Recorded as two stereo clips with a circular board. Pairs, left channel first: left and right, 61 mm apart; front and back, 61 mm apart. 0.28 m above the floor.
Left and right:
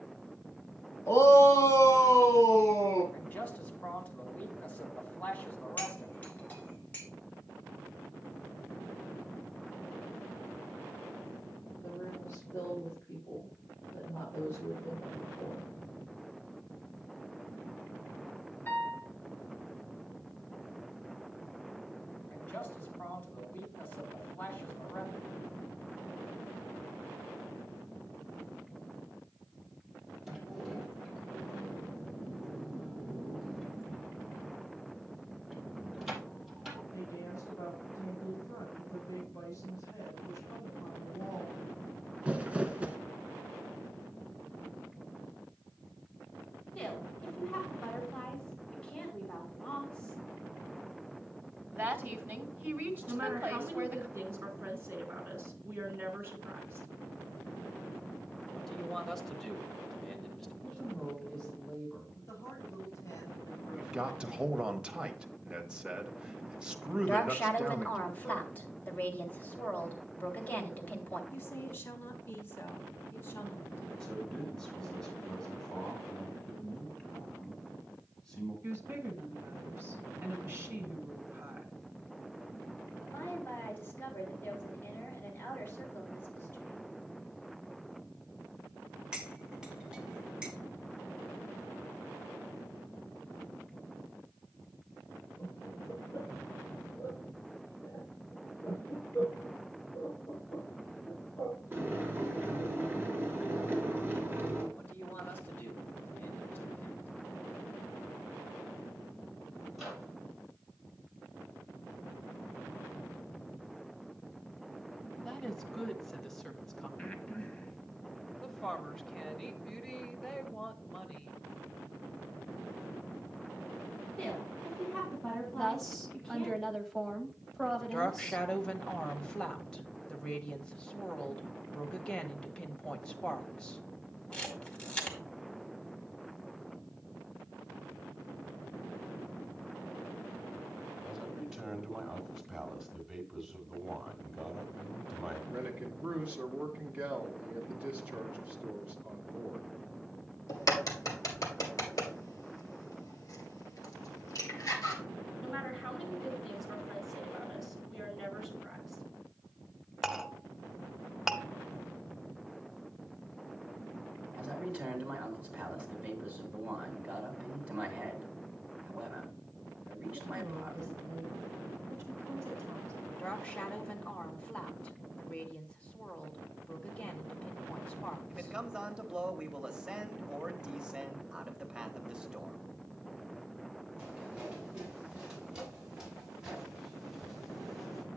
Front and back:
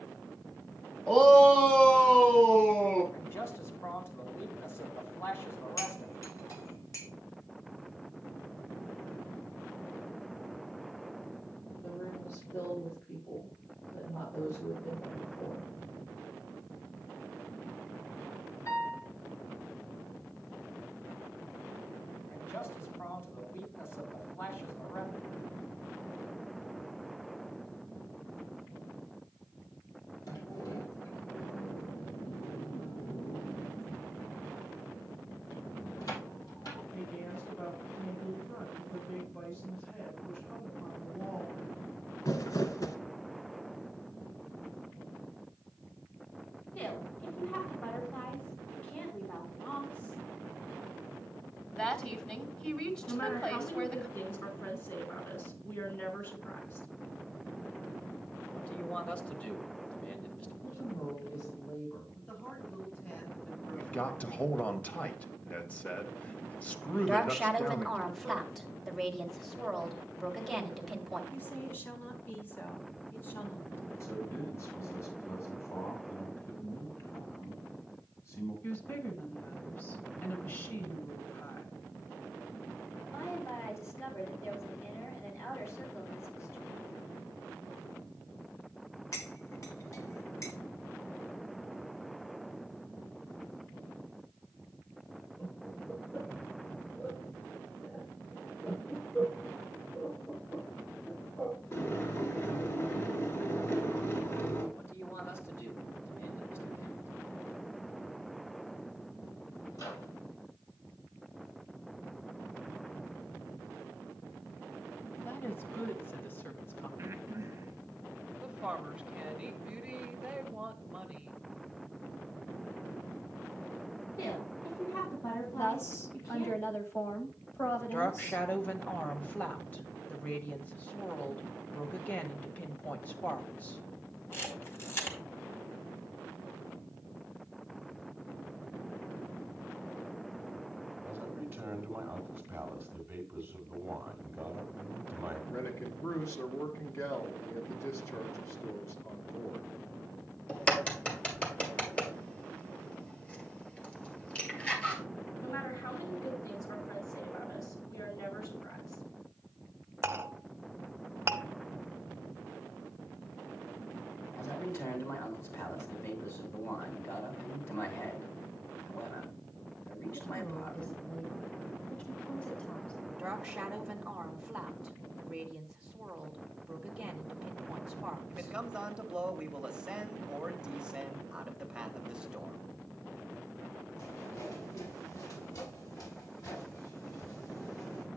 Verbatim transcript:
Oh! Just as prone to the weakness of the flesh as the rest of you. The room was filled with people, but not those who had been there before. And just as prone to the weakness of the flesh as the rest of you. He danced about the tangled fern of the big bison's head, which hung upon the wall. Bill, if you have the butterflies, you can't leave out the moths. That evening, he reached no the place where the things our friends say about us, we are never surprised. What do you want us to do? Demanded Mister Well, to mow is labor. The hard little task of it. We've got to hold on tight, Ned said, and screw the dust down. Dark shadow of an arm flapped. The radiance swirled, broke again into pinpoint. You say it shall not be so. It shall not. So dense was this pleasant fog that I could note cloud. He was bigger than the others, and it was she who ruled high. But by and by I discovered that there was an inner and an outer circle in this mystery. What do you want us to do? Demanded Mister Hammer. That is good, said the servants confidently. The farmers can't eat beauty, they want money. Bill, if you have the butterflies, thus, you can't. Under another form, Providence. The dark shadow of an arm flapped. The radiance swirled, broke again into pinpoint sparks. As I returned to my uncle's palace, the vapors of the wine got up into my... Rennick and Bruce are working gallantly at the discharge of stores on board. No matter how many good things our friends say about us, we are never surprised. As I returned to my uncle's palace, the vapors of the wine got up into my head. However, I reached my apartment. Labor, which becomes at times. The dark shadow of an arm flapped. The radiance swirled, broke again into pinpoint sparks. If it comes on to blow, we will ascend or descend out of the path of the storm.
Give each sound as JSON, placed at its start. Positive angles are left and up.
{"t": 1.1, "sound": "a shout", "azimuth_deg": 70, "distance_m": 2.5}
{"t": 3.1, "sound": "a man speaking", "azimuth_deg": 30, "distance_m": 2.0}
{"t": 5.8, "sound": "cutlery clinking", "azimuth_deg": 25, "distance_m": 1.9}
{"t": 11.8, "sound": "a woman speaking", "azimuth_deg": 35, "distance_m": 4.5}
{"t": 18.7, "sound": "a piano", "azimuth_deg": 35, "distance_m": 1.8}
{"t": 22.3, "sound": "a man speaking", "azimuth_deg": 35, "distance_m": 3.0}
{"t": 30.3, "sound": "a sliding door", "azimuth_deg": -5, "distance_m": 4.0}
{"t": 36.9, "sound": "a woman speaking", "azimuth_deg": 60, "distance_m": 4.5}
{"t": 42.2, "sound": "crumpling", "azimuth_deg": -20, "distance_m": 0.7}
{"t": 46.8, "sound": "a woman speaking", "azimuth_deg": 30, "distance_m": 1.7}
{"t": 51.7, "sound": "a woman speaking", "azimuth_deg": -65, "distance_m": 1.8}
{"t": 53.1, "sound": "a woman speaking", "azimuth_deg": -40, "distance_m": 3.0}
{"t": 58.5, "sound": "a man speaking", "azimuth_deg": 10, "distance_m": 1.0}
{"t": 60.6, "sound": "a woman speaking", "azimuth_deg": 10, "distance_m": 3.0}
{"t": 62.1, "sound": "a man speaking", "azimuth_deg": 60, "distance_m": 5.5}
{"t": 63.7, "sound": "a man speaking", "azimuth_deg": -35, "distance_m": 1.0}
{"t": 67.0, "sound": "a woman speaking", "azimuth_deg": 85, "distance_m": 1.5}
{"t": 71.3, "sound": "a woman speaking", "azimuth_deg": 45, "distance_m": 1.7}
{"t": 74.0, "sound": "a man speaking", "azimuth_deg": 15, "distance_m": 2.5}
{"t": 78.6, "sound": "a woman speaking", "azimuth_deg": -45, "distance_m": 2.0}
{"t": 83.0, "sound": "a woman speaking", "azimuth_deg": 35, "distance_m": 4.5}
{"t": 89.1, "sound": "cutlery clinking", "azimuth_deg": -15, "distance_m": 1.5}
{"t": 95.4, "sound": "laughter", "azimuth_deg": 70, "distance_m": 6.5}
{"t": 101.7, "sound": "boiling", "azimuth_deg": -35, "distance_m": 3.5}
{"t": 104.7, "sound": "a man speaking", "azimuth_deg": 35, "distance_m": 2.5}
{"t": 109.7, "sound": "a microwave", "azimuth_deg": 0, "distance_m": 6.0}
{"t": 115.2, "sound": "a woman speaking", "azimuth_deg": 10, "distance_m": 1.1}
{"t": 117.0, "sound": "breathing", "azimuth_deg": 160, "distance_m": 0.9}
{"t": 118.4, "sound": "a woman speaking", "azimuth_deg": 165, "distance_m": 0.9}
{"t": 124.2, "sound": "a woman speaking", "azimuth_deg": 15, "distance_m": 2.0}
{"t": 125.5, "sound": "a woman speaking", "azimuth_deg": 0, "distance_m": 1.3}
{"t": 127.8, "sound": "a woman speaking", "azimuth_deg": 25, "distance_m": 1.1}
{"t": 134.3, "sound": "a camera shutter", "azimuth_deg": 20, "distance_m": 2.0}
{"t": 141.0, "sound": "a man speaking", "azimuth_deg": -160, "distance_m": 1.6}
{"t": 145.5, "sound": "a man speaking", "azimuth_deg": -30, "distance_m": 2.0}
{"t": 150.5, "sound": "a crack", "azimuth_deg": 70, "distance_m": 1.8}
{"t": 155.4, "sound": "a woman speaking", "azimuth_deg": -5, "distance_m": 4.5}
{"t": 160.0, "sound": "a clink", "azimuth_deg": -170, "distance_m": 0.7}
{"t": 164.3, "sound": "a man speaking", "azimuth_deg": -30, "distance_m": 2.5}
{"t": 170.1, "sound": "a woman speaking", "azimuth_deg": -55, "distance_m": 2.0}
{"t": 173.1, "sound": "a woman speaking", "azimuth_deg": 125, "distance_m": 1.0}
{"t": 178.3, "sound": "a man speaking", "azimuth_deg": -135, "distance_m": 0.9}
{"t": 184.0, "sound": "footsteps", "azimuth_deg": -20, "distance_m": 6.0}